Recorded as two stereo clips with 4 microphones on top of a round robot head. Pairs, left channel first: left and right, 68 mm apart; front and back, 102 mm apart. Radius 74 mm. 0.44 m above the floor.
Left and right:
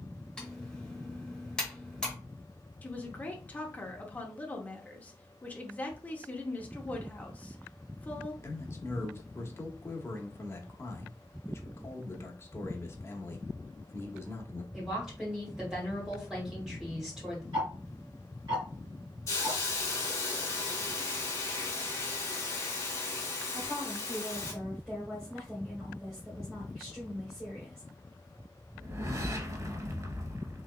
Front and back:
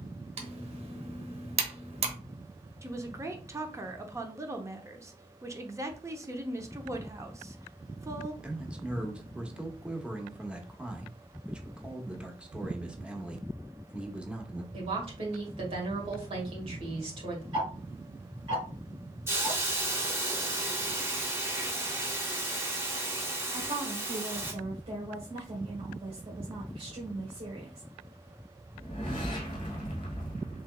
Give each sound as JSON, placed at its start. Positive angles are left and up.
{"t": 0.4, "sound": "typing on a keyboard", "azimuth_deg": 170, "distance_m": 1.0}
{"t": 2.8, "sound": "a woman speaking", "azimuth_deg": 140, "distance_m": 0.9}
{"t": 8.4, "sound": "a man speaking", "azimuth_deg": 105, "distance_m": 1.1}
{"t": 14.7, "sound": "a woman speaking", "azimuth_deg": -170, "distance_m": 2.0}
{"t": 17.5, "sound": "ticking", "azimuth_deg": -130, "distance_m": 2.5}
{"t": 19.3, "sound": "a hiss", "azimuth_deg": 120, "distance_m": 1.4}
{"t": 23.5, "sound": "a woman speaking", "azimuth_deg": -170, "distance_m": 1.5}
{"t": 28.8, "sound": "a whoosh", "azimuth_deg": -55, "distance_m": 1.1}